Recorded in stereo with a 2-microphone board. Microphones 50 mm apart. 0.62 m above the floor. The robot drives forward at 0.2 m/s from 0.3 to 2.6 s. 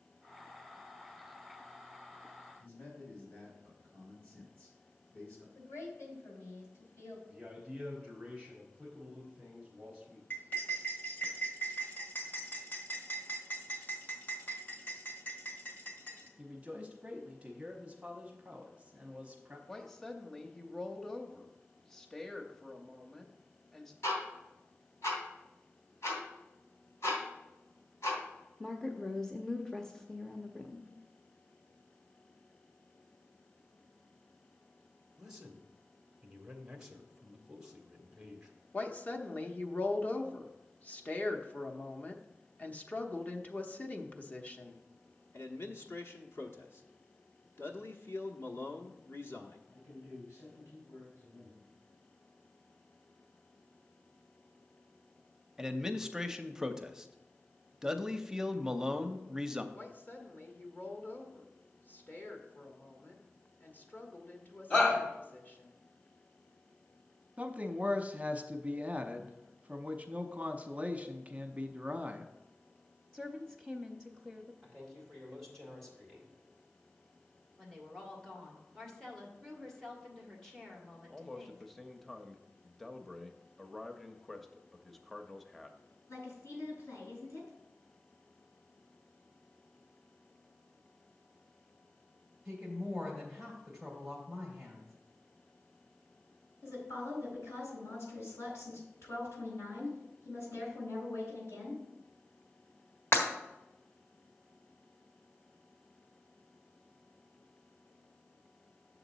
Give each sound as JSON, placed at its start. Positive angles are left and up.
{"t": 2.5, "sound": "a man speaking", "side_deg": 30, "distance_m": 4.5}
{"t": 5.5, "sound": "a woman speaking", "side_deg": 65, "distance_m": 3.0}
{"t": 7.3, "sound": "a man speaking", "side_deg": -10, "distance_m": 2.0}
{"t": 10.3, "sound": "cutlery clinking", "side_deg": 35, "distance_m": 1.6}
{"t": 16.4, "sound": "a man speaking", "side_deg": -25, "distance_m": 0.8}
{"t": 19.7, "sound": "a woman speaking", "side_deg": 10, "distance_m": 0.8}
{"t": 24.0, "sound": "ticking", "side_deg": 60, "distance_m": 3.0}
{"t": 28.6, "sound": "a woman speaking", "side_deg": 10, "distance_m": 0.6}
{"t": 35.1, "sound": "a man speaking", "side_deg": -15, "distance_m": 1.3}
{"t": 38.7, "sound": "a woman speaking", "side_deg": 30, "distance_m": 0.7}
{"t": 45.3, "sound": "a man speaking", "side_deg": 60, "distance_m": 1.0}
{"t": 49.7, "sound": "a man speaking", "side_deg": 65, "distance_m": 2.5}
{"t": 55.6, "sound": "a man speaking", "side_deg": -10, "distance_m": 0.5}
{"t": 59.8, "sound": "a woman speaking", "side_deg": 40, "distance_m": 1.2}
{"t": 64.7, "sound": "a shout", "side_deg": 20, "distance_m": 3.5}
{"t": 67.4, "sound": "a man speaking", "side_deg": -30, "distance_m": 0.6}
{"t": 73.1, "sound": "a woman speaking", "side_deg": 5, "distance_m": 0.7}
{"t": 74.6, "sound": "a man speaking", "side_deg": 5, "distance_m": 3.0}
{"t": 77.6, "sound": "a woman speaking", "side_deg": 5, "distance_m": 1.8}
{"t": 81.1, "sound": "a man speaking", "side_deg": 5, "distance_m": 0.6}
{"t": 86.1, "sound": "a woman speaking", "side_deg": 70, "distance_m": 4.0}
{"t": 92.5, "sound": "a woman speaking", "side_deg": 0, "distance_m": 2.5}
{"t": 96.6, "sound": "a woman speaking", "side_deg": 65, "distance_m": 4.0}
{"t": 103.1, "sound": "breaking glass", "side_deg": 45, "distance_m": 1.5}